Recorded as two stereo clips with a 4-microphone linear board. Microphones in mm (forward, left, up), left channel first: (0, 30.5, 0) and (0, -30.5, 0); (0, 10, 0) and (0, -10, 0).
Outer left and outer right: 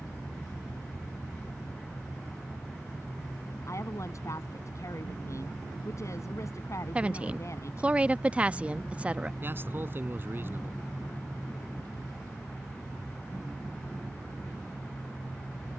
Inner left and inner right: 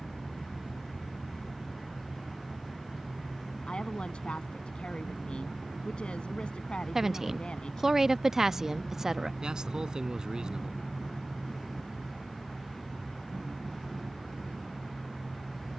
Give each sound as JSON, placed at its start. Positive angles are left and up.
{"t": 3.7, "sound": "a woman speaking", "side_deg": 55}
{"t": 7.0, "sound": "a woman speaking", "side_deg": -20}
{"t": 9.4, "sound": "a man speaking", "side_deg": -35}